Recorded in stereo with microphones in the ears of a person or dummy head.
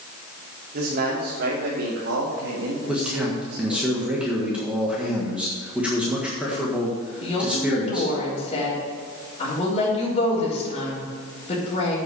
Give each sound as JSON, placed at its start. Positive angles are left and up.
{"t": 0.7, "sound": "a man speaking", "side_deg": -50, "distance_m": 3.0}
{"t": 2.9, "sound": "a man speaking", "side_deg": -10, "distance_m": 1.6}
{"t": 7.2, "sound": "a woman speaking", "side_deg": 40, "distance_m": 4.0}